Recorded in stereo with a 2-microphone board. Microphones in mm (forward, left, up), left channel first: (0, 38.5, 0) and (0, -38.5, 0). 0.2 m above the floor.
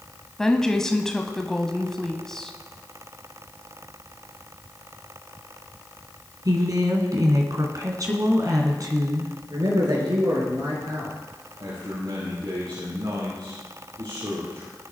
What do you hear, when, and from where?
0.4 s a woman speaking: 10° left (ahead or behind), 1.0 m
6.5 s a woman speaking: 50° right (ahead or behind), 2 m
9.5 s a man speaking: 65° right (ahead or behind), 3.5 m
11.6 s a man speaking: 70° right (ahead or behind), 5.5 m